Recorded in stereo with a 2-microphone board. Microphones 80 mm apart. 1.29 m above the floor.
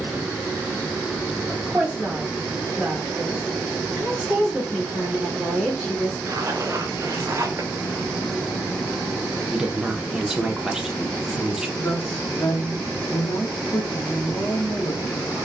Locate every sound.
1.5 s a woman speaking: 10° right (ahead or behind), 1.6 m
4.0 s a woman speaking: 5° right (ahead or behind), 2.0 m
6.2 s a zipper: 40° right (ahead or behind), 0.9 m
9.5 s a woman speaking: 5° right (ahead or behind), 0.8 m
11.8 s a woman speaking: 30° left (ahead or behind), 1.1 m